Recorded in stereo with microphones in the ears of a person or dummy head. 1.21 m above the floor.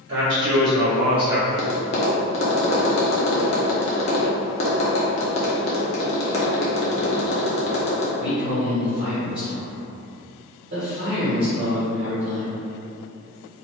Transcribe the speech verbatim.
Perhaps Joe is not on, Stefan. We call him the Fireman's Dog. The Fireman's Dog, I replied.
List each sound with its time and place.
0.1 s a man speaking: 55° right (ahead or behind), 1.2 m; by 1.4 s 5° right (ahead or behind), 0.8 m
1.5 s tapping: 35° left (ahead or behind), 0.7 m
8.2 s a man speaking: 55° right (ahead or behind), 1.5 m